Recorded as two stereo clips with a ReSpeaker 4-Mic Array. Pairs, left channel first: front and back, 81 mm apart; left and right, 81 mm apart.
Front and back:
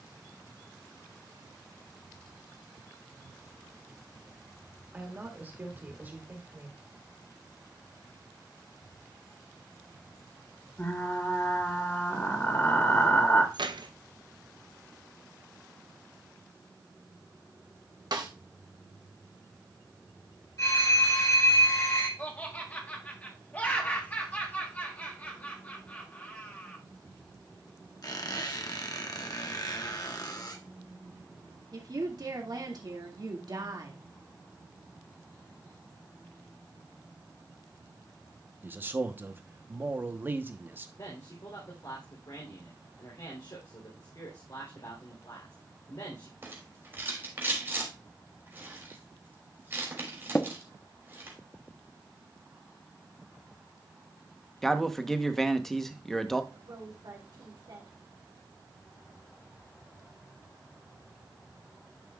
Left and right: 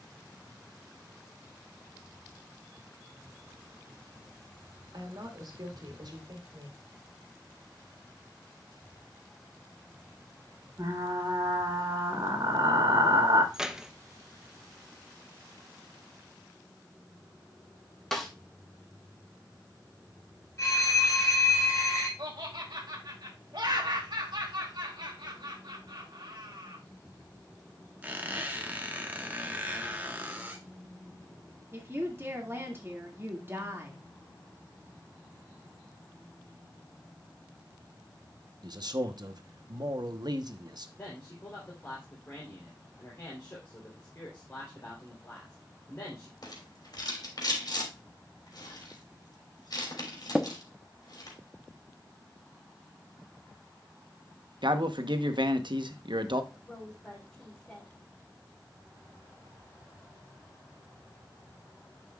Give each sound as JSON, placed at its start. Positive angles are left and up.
{"t": 4.9, "sound": "a woman speaking", "azimuth_deg": -115, "distance_m": 2.5}
{"t": 10.8, "sound": "frying", "azimuth_deg": -65, "distance_m": 2.0}
{"t": 13.5, "sound": "keys jangling", "azimuth_deg": -170, "distance_m": 0.7}
{"t": 18.1, "sound": "a snare drum", "azimuth_deg": 175, "distance_m": 1.6}
{"t": 20.6, "sound": "a phone ringing", "azimuth_deg": 40, "distance_m": 4.0}
{"t": 22.2, "sound": "laughter", "azimuth_deg": -70, "distance_m": 1.3}
{"t": 28.0, "sound": "a squeak", "azimuth_deg": -25, "distance_m": 1.2}
{"t": 31.7, "sound": "a woman speaking", "azimuth_deg": -150, "distance_m": 2.0}
{"t": 38.6, "sound": "a man speaking", "azimuth_deg": -120, "distance_m": 0.9}
{"t": 41.0, "sound": "a man speaking", "azimuth_deg": 30, "distance_m": 3.5}
{"t": 46.4, "sound": "a rattle", "azimuth_deg": 120, "distance_m": 3.0}
{"t": 50.4, "sound": "tapping", "azimuth_deg": -5, "distance_m": 0.7}
{"t": 54.6, "sound": "a man speaking", "azimuth_deg": -85, "distance_m": 0.9}
{"t": 56.5, "sound": "a woman speaking", "azimuth_deg": 165, "distance_m": 3.0}